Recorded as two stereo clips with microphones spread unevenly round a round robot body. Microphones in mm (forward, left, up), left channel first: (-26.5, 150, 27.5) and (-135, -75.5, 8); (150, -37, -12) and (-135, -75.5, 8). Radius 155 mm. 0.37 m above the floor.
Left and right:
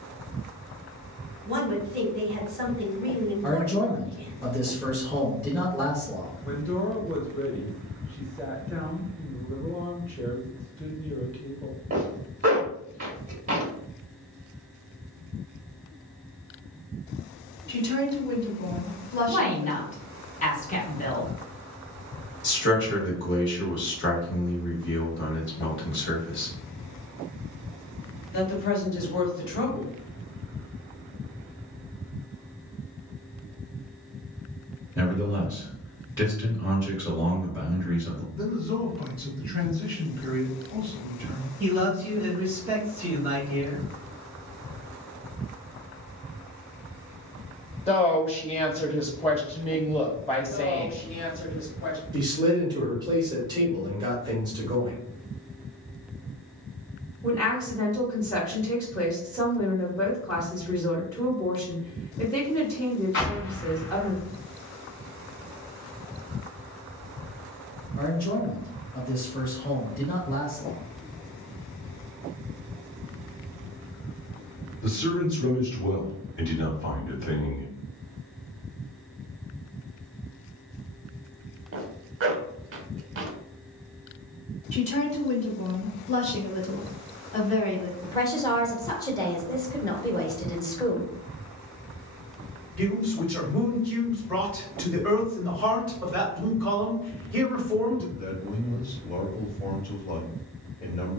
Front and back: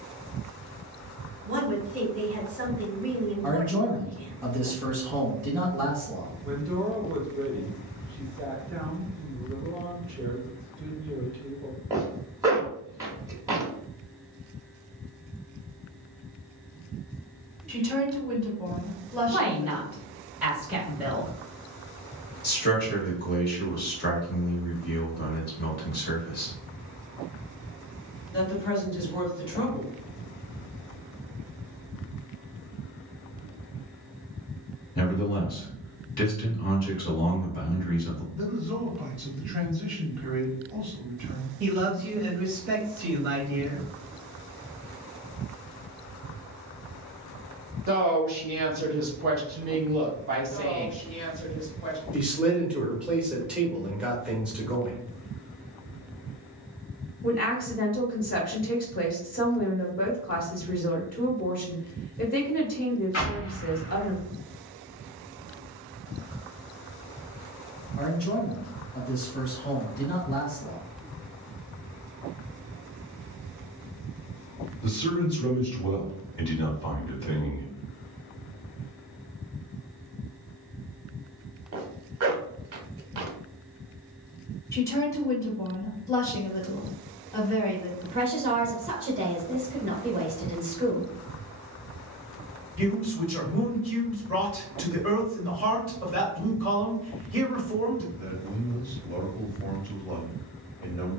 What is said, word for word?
One would think they had something really Our important on enjoyment of hand. this first home did not last long. When Dora was ready, she sat down in the little armchair that stood near a table. She turned to Winterbourne, blushing. Why not? Asked Captain Bill. The structure of the glacier was strikingly revealed on its melting surface. That the present is worth the trouble. Nevertheless, distant objects along the boundaries of the... Then the zoophytes of the transition period also return. He loves you and respects you, my dear. Though she answered his questioning look by saying... she answered his question. She slid into her place at table and got things to going. When accidental conception takes place, some women of both classes resort to abortion if they can obtain the services other than. Our enjoyment of this first home did not last long. The servants rummaged well and did not find a thing. She turned to Winterbourne, blushing a little, a very little. The precious hours of such a day as this could not be wasted in school. Hues which are moon hues brought to the earth in the heart of that blue column, here reformed. That luminous, larval forms of light in number.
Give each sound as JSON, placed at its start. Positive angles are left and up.
{"t": 1.4, "sound": "a woman speaking", "azimuth_deg": -135, "distance_m": 1.0}
{"t": 3.4, "sound": "a man speaking", "azimuth_deg": 150, "distance_m": 1.9}
{"t": 6.4, "sound": "a man speaking", "azimuth_deg": 150, "distance_m": 1.6}
{"t": 11.9, "sound": "a zipper", "azimuth_deg": -95, "distance_m": 0.8}
{"t": 17.7, "sound": "a woman speaking", "azimuth_deg": 95, "distance_m": 1.1}
{"t": 19.3, "sound": "a woman speaking", "azimuth_deg": 100, "distance_m": 1.1}
{"t": 22.4, "sound": "a man speaking", "azimuth_deg": 40, "distance_m": 1.0}
{"t": 28.3, "sound": "a woman speaking", "azimuth_deg": 70, "distance_m": 1.6}
{"t": 35.0, "sound": "a man speaking", "azimuth_deg": -15, "distance_m": 1.4}
{"t": 38.3, "sound": "a man speaking", "azimuth_deg": 105, "distance_m": 1.8}
{"t": 41.6, "sound": "a man speaking", "azimuth_deg": 180, "distance_m": 1.2}
{"t": 47.9, "sound": "a woman speaking", "azimuth_deg": 130, "distance_m": 1.2}
{"t": 50.5, "sound": "a woman speaking", "azimuth_deg": 75, "distance_m": 1.6}
{"t": 52.1, "sound": "a man speaking", "azimuth_deg": -80, "distance_m": 0.8}
{"t": 57.2, "sound": "a woman speaking", "azimuth_deg": -15, "distance_m": 1.1}
{"t": 63.1, "sound": "an explosion", "azimuth_deg": 50, "distance_m": 1.2}
{"t": 68.0, "sound": "a man speaking", "azimuth_deg": 25, "distance_m": 1.1}
{"t": 74.8, "sound": "a man speaking", "azimuth_deg": 70, "distance_m": 1.6}
{"t": 81.7, "sound": "a zipper", "azimuth_deg": -135, "distance_m": 0.6}
{"t": 84.7, "sound": "a woman speaking", "azimuth_deg": 55, "distance_m": 0.8}
{"t": 88.0, "sound": "a woman speaking", "azimuth_deg": 135, "distance_m": 0.9}
{"t": 92.8, "sound": "a man speaking", "azimuth_deg": -20, "distance_m": 1.5}
{"t": 98.1, "sound": "a man speaking", "azimuth_deg": 110, "distance_m": 1.2}